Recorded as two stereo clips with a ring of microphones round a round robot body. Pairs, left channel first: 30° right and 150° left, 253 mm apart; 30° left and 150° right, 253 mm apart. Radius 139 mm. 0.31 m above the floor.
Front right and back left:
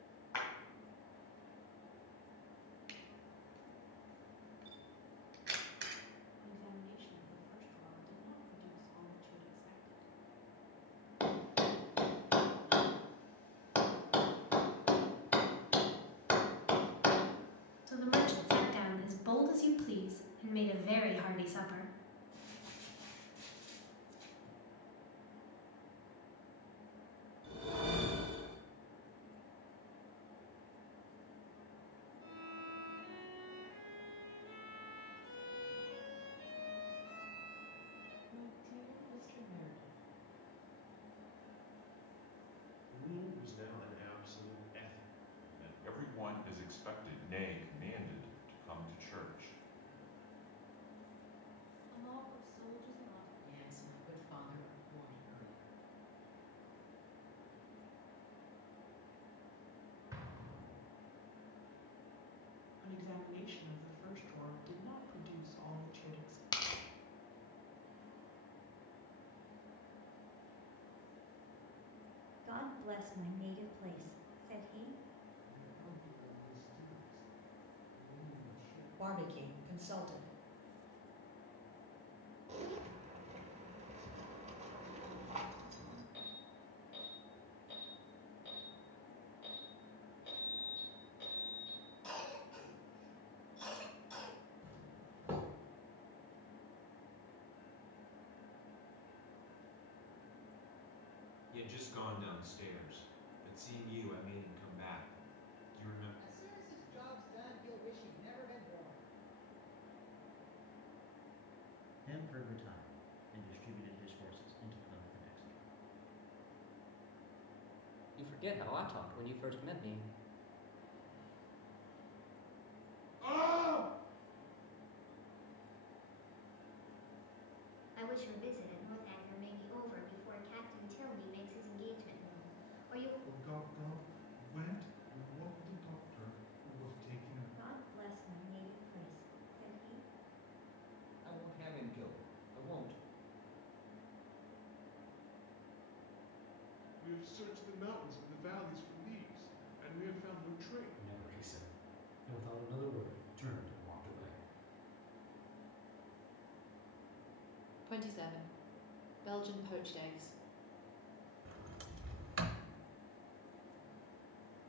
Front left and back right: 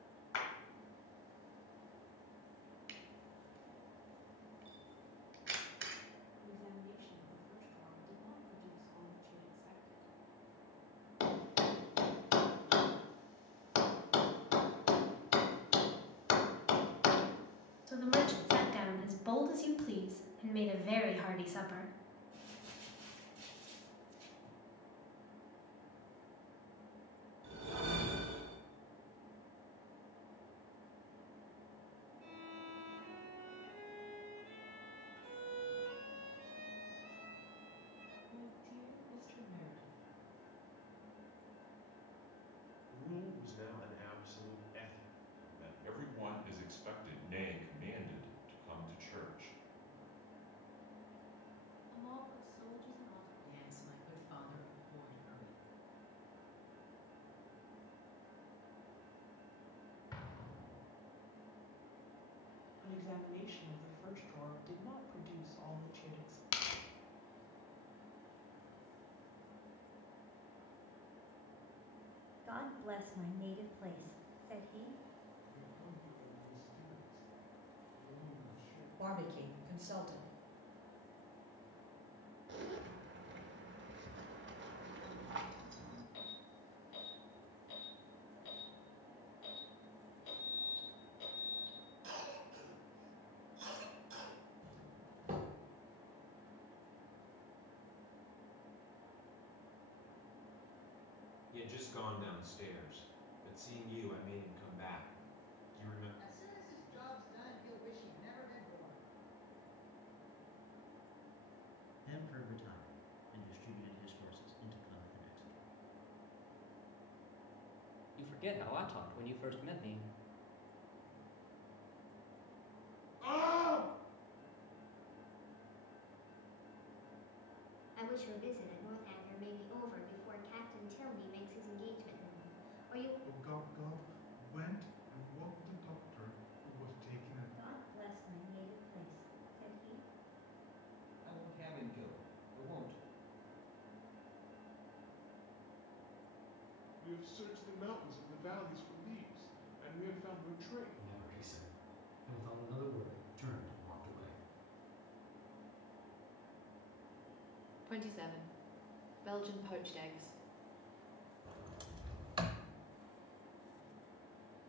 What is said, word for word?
Examination of the first drawer did not produce all which he had expected. So the merchant sat down as bold as you please, and made a very hearty supper. My dear Mister Meredith. The rule was now an absolute ethic, that everyone is expected, nay, commanded, to come to church. I'm all but soldiers and officers. Yes, my good father, born and early. An examination of the first drawer did not produce all that you had expected. God bless my native place, said he. I come from mysterious, the name of ship. Barbicane, consultant. He had just gone downstairs, but seeing you, I made him come back. Do you remember? As soon as his job's done, he'll wish he'd never been born. Hanford retired and distributed his forces into Plymouth and Exeter. You forget how I talked when you first met me. Oh! I wish your visit at Northanger may be over before Captain Tilney makes his engagement known, or you... But God, God went and woke the doctor who was taking it. God bless my native place, said he. I won't have him killed. I won't. We have searched the mountains and the valleys for leaves, and we have found no trace. Never, he said, and without another word, turned and walked away. twenty-seven. Belgian poached eggs.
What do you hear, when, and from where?
0.3 s a clap: 50° left, 2.5 m
2.9 s a camera shutter: 175° right, 1.5 m
6.4 s a woman speaking: 75° right, 2 m
11.2 s a thud: 55° left, 1.0 m
17.9 s a woman speaking: 55° right, 1.8 m
22.3 s crumpling: 110° right, 3 m
27.4 s a whoosh: 140° right, 2.0 m
32.2 s a violin: 135° right, 2 m
38.3 s a woman speaking: 25° left, 2.5 m
42.9 s a man speaking: 40° right, 1.8 m
45.8 s a man speaking: 110° right, 1.9 m
51.9 s a woman speaking: 25° left, 3 m
53.4 s a woman speaking: 25° left, 2.5 m
60.1 s an explosion: 85° left, 1.0 m
62.8 s a woman speaking: 45° right, 2 m
66.5 s tearing paper: 40° left, 1.0 m
72.5 s a woman speaking: 135° left, 1.1 m
75.5 s a man speaking: 20° left, 2.5 m
79.0 s a woman speaking: 160° right, 1.8 m
82.5 s a zipper: 155° right, 0.8 m
86.1 s an alarm: 20° left, 3.5 m
92.0 s a cough: 115° right, 2 m
94.6 s a doorbell: 135° right, 1.8 m
101.5 s a man speaking: 45° right, 1.9 m
106.2 s a woman speaking: 35° left, 3.5 m
112.0 s a man speaking: 55° left, 2 m
118.2 s a man speaking: 20° left, 1.0 m
123.2 s a scream: 10° left, 4 m
128.0 s a woman speaking: 5° left, 2.0 m
133.2 s a man speaking: 15° left, 4 m
137.6 s a woman speaking: 165° right, 1.7 m
141.2 s a man speaking: 120° right, 1.7 m
147.0 s a man speaking: 25° right, 1.1 m
151.0 s a man speaking: 155° right, 3 m
157.9 s a woman speaking: 70° right, 1.1 m
161.4 s a sliding door: 145° left, 0.8 m